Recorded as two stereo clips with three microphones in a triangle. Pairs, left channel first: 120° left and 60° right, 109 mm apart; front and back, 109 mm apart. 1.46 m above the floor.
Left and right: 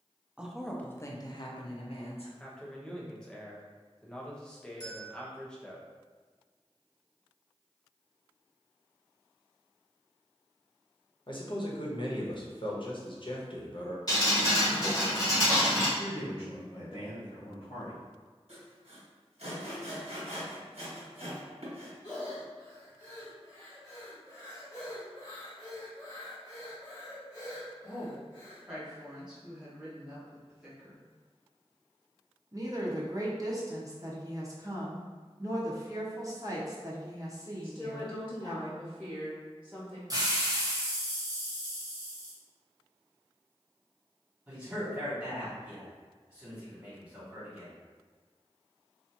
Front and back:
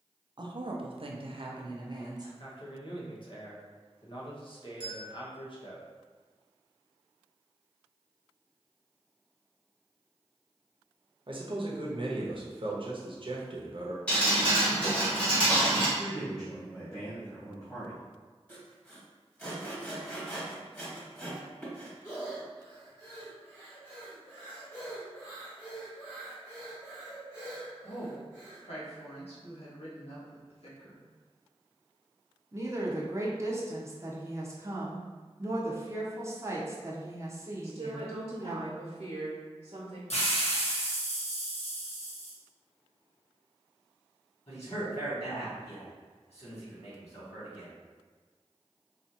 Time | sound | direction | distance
0.4 | a woman speaking | 140° right | 0.6 m
2.4 | a man speaking | 35° left | 0.9 m
4.8 | a bell | 155° left | 1.1 m
11.3 | a man speaking | 150° left | 0.8 m
14.1 | dripping | 75° left | 1.7 m
16.0 | a man speaking | 80° left | 1.0 m
18.5 | sawing | 80° right | 1.3 m
22.0 | breathing | 65° left | 1.8 m
27.8 | a woman speaking | 25° left | 1.2 m
32.5 | a woman speaking | 115° right | 0.7 m
37.6 | a woman speaking | 160° right | 1.0 m
40.1 | a hiss | 5° right | 0.9 m
44.5 | a man speaking | 20° left | 1.8 m